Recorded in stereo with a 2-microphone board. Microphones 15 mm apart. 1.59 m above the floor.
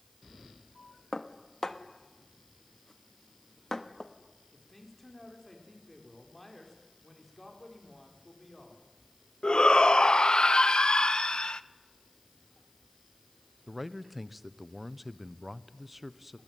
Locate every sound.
1.1 s dishes clattering: 35° left (ahead or behind), 1.4 m
4.5 s a man speaking: 15° left (ahead or behind), 5 m
9.4 s a shout: 65° left (ahead or behind), 1.0 m
13.7 s a man speaking: 5° right (ahead or behind), 1.0 m